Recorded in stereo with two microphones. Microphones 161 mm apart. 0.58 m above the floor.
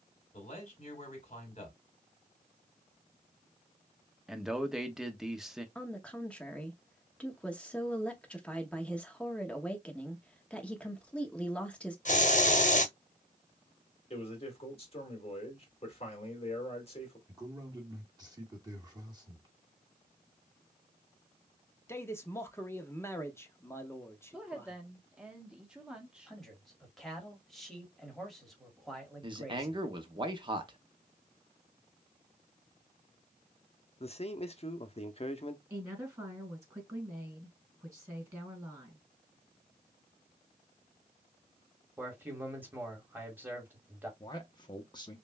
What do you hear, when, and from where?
0.3 s a man speaking: 45° left (ahead or behind), 2 m
4.3 s a man speaking: centre (ahead or behind), 0.7 m
5.8 s a woman speaking: 10° left (ahead or behind), 0.9 m
12.1 s a hiss: 50° left (ahead or behind), 0.7 m
14.1 s a man speaking: 40° left (ahead or behind), 2 m
17.3 s a man speaking: 25° right (ahead or behind), 1.7 m
21.9 s a man speaking: 15° left (ahead or behind), 0.7 m
24.3 s a woman speaking: 5° right (ahead or behind), 1.1 m
26.3 s a man speaking: centre (ahead or behind), 1.5 m
29.2 s a man speaking: 30° right (ahead or behind), 0.8 m
34.0 s a man speaking: 40° left (ahead or behind), 0.7 m
35.7 s a woman speaking: 20° right (ahead or behind), 2.5 m
42.0 s a man speaking: 10° right (ahead or behind), 1.7 m
44.2 s a man speaking: 25° left (ahead or behind), 0.6 m